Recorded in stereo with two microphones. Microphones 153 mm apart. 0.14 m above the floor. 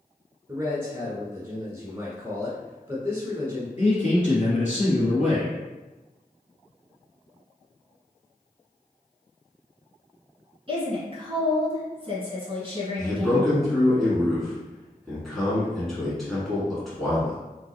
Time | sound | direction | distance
0.5 | a man speaking | 15° right (ahead or behind) | 1.1 m
3.8 | a man speaking | 40° left (ahead or behind) | 1.5 m
10.7 | a woman speaking | 35° right (ahead or behind) | 1.5 m
13.0 | a man speaking | centre (ahead or behind) | 1.1 m